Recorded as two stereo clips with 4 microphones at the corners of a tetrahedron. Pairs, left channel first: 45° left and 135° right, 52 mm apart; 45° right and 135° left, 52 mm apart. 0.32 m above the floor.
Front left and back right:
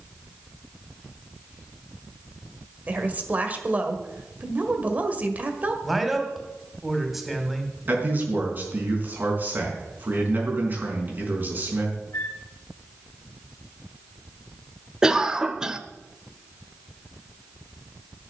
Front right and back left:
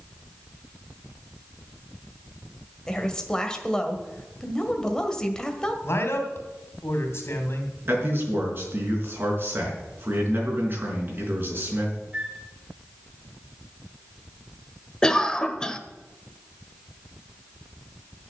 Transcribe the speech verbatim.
There is Splash below, but no one below seemed to have felt. Line up, ordered Stanley. At these words, the youth's heart sank, for he had never been trained either as a smith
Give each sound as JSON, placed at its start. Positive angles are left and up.
{"t": 2.9, "sound": "a woman speaking", "azimuth_deg": -110, "distance_m": 1.7}
{"t": 5.8, "sound": "a man speaking", "azimuth_deg": -50, "distance_m": 2.5}
{"t": 7.9, "sound": "a man speaking", "azimuth_deg": 175, "distance_m": 4.5}
{"t": 12.1, "sound": "a flute", "azimuth_deg": 70, "distance_m": 3.5}
{"t": 15.0, "sound": "a cough", "azimuth_deg": -90, "distance_m": 0.9}